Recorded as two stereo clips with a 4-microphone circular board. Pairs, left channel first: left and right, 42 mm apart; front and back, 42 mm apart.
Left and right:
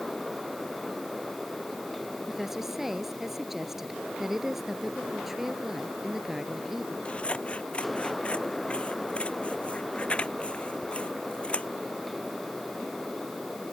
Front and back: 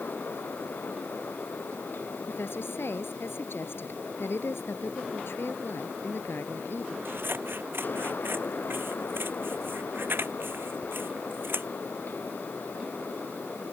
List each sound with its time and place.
2.3 s a woman speaking: 5° right
7.0 s scissors: 155° left